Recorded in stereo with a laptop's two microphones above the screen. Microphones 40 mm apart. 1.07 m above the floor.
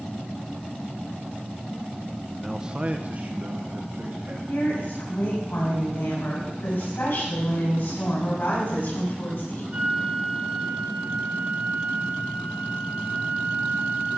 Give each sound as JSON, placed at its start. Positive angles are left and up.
{"t": 2.4, "sound": "a man speaking", "side_deg": 0, "distance_m": 0.7}
{"t": 4.5, "sound": "a woman speaking", "side_deg": 55, "distance_m": 7.5}
{"t": 9.7, "sound": "a flute", "side_deg": -25, "distance_m": 2.0}